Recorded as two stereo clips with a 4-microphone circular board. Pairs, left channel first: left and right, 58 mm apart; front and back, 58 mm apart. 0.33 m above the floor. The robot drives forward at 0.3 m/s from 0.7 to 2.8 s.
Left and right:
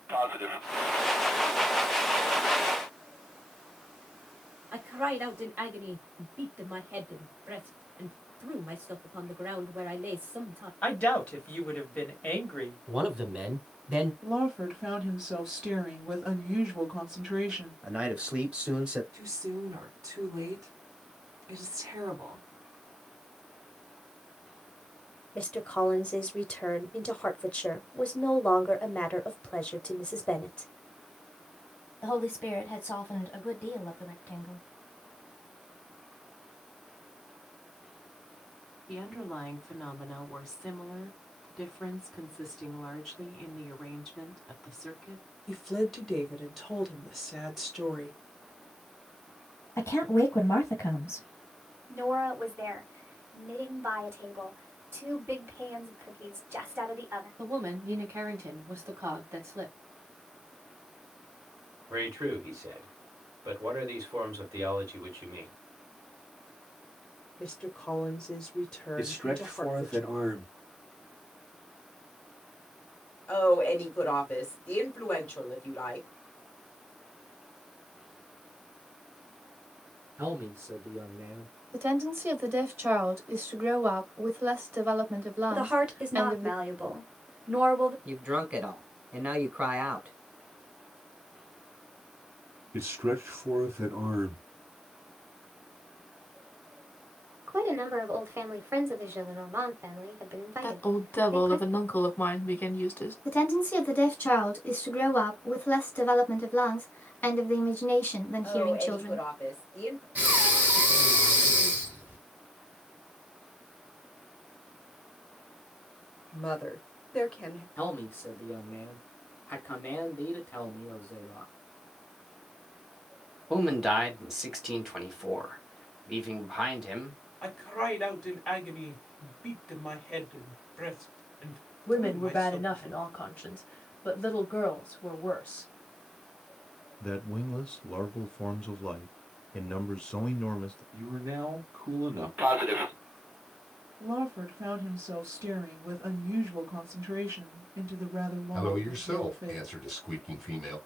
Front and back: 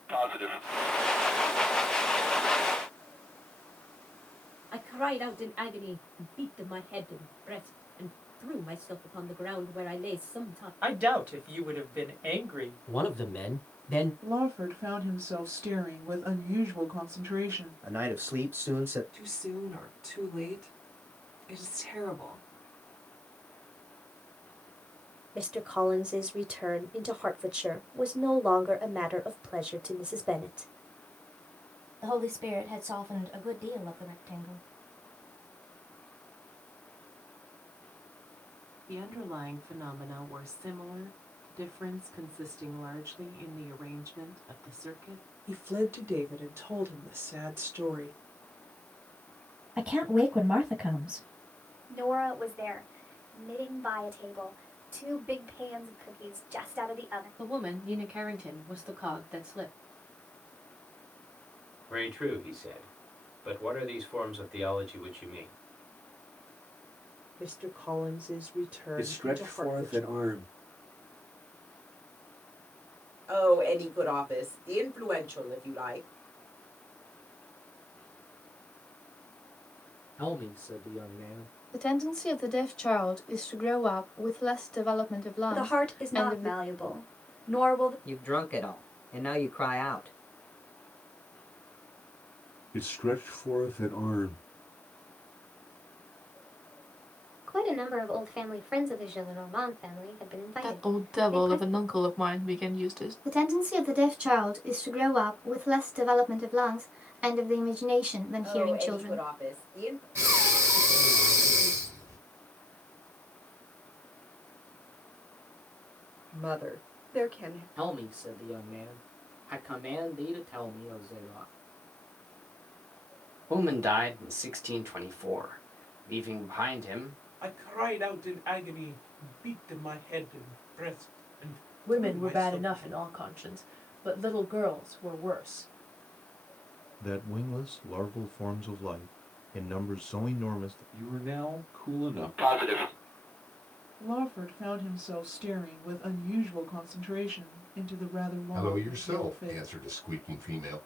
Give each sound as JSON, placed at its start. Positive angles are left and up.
{"t": 0.1, "sound": "a man speaking", "azimuth_deg": -120, "distance_m": 1.2}
{"t": 4.7, "sound": "a woman speaking", "azimuth_deg": -130, "distance_m": 1.5}
{"t": 10.8, "sound": "a woman speaking", "azimuth_deg": 140, "distance_m": 1.9}
{"t": 12.9, "sound": "a man speaking", "azimuth_deg": -40, "distance_m": 1.0}
{"t": 14.2, "sound": "a woman speaking", "azimuth_deg": -170, "distance_m": 2.0}
{"t": 17.8, "sound": "a man speaking", "azimuth_deg": -155, "distance_m": 1.2}
{"t": 19.1, "sound": "a woman speaking", "azimuth_deg": -95, "distance_m": 2.0}
{"t": 25.4, "sound": "a woman speaking", "azimuth_deg": 130, "distance_m": 0.9}
{"t": 32.0, "sound": "a woman speaking", "azimuth_deg": 145, "distance_m": 2.0}
{"t": 38.9, "sound": "a woman speaking", "azimuth_deg": 175, "distance_m": 3.0}
{"t": 45.5, "sound": "a woman speaking", "azimuth_deg": 180, "distance_m": 1.7}
{"t": 49.8, "sound": "a woman speaking", "azimuth_deg": 115, "distance_m": 2.0}
{"t": 51.9, "sound": "a woman speaking", "azimuth_deg": -130, "distance_m": 2.5}
{"t": 57.4, "sound": "a woman speaking", "azimuth_deg": -115, "distance_m": 1.8}
{"t": 61.9, "sound": "a man speaking", "azimuth_deg": -95, "distance_m": 2.5}
{"t": 67.4, "sound": "a woman speaking", "azimuth_deg": 150, "distance_m": 0.9}
{"t": 69.0, "sound": "a man speaking", "azimuth_deg": -165, "distance_m": 2.5}
{"t": 73.3, "sound": "a woman speaking", "azimuth_deg": 155, "distance_m": 2.0}
{"t": 80.2, "sound": "a man speaking", "azimuth_deg": -50, "distance_m": 2.0}
{"t": 81.7, "sound": "a woman speaking", "azimuth_deg": -70, "distance_m": 1.2}
{"t": 85.5, "sound": "a woman speaking", "azimuth_deg": -55, "distance_m": 0.9}
{"t": 88.0, "sound": "a man speaking", "azimuth_deg": -45, "distance_m": 1.4}
{"t": 92.7, "sound": "a man speaking", "azimuth_deg": -50, "distance_m": 1.6}
{"t": 97.5, "sound": "a woman speaking", "azimuth_deg": -105, "distance_m": 1.3}
{"t": 100.6, "sound": "a woman speaking", "azimuth_deg": 105, "distance_m": 1.0}
{"t": 103.2, "sound": "a woman speaking", "azimuth_deg": 130, "distance_m": 1.8}
{"t": 108.4, "sound": "a woman speaking", "azimuth_deg": 150, "distance_m": 1.7}
{"t": 110.2, "sound": "breathing", "azimuth_deg": -150, "distance_m": 2.5}
{"t": 116.3, "sound": "a woman speaking", "azimuth_deg": 155, "distance_m": 1.0}
{"t": 117.8, "sound": "a man speaking", "azimuth_deg": 125, "distance_m": 1.8}
{"t": 123.5, "sound": "a man speaking", "azimuth_deg": -175, "distance_m": 2.0}
{"t": 127.4, "sound": "a woman speaking", "azimuth_deg": 175, "distance_m": 2.5}
{"t": 131.9, "sound": "a woman speaking", "azimuth_deg": 150, "distance_m": 2.0}
{"t": 137.0, "sound": "a man speaking", "azimuth_deg": 55, "distance_m": 0.8}
{"t": 140.9, "sound": "a man speaking", "azimuth_deg": -115, "distance_m": 2.0}
{"t": 142.4, "sound": "a man speaking", "azimuth_deg": -130, "distance_m": 1.0}
{"t": 144.0, "sound": "a woman speaking", "azimuth_deg": -115, "distance_m": 2.0}
{"t": 148.5, "sound": "a man speaking", "azimuth_deg": 180, "distance_m": 3.0}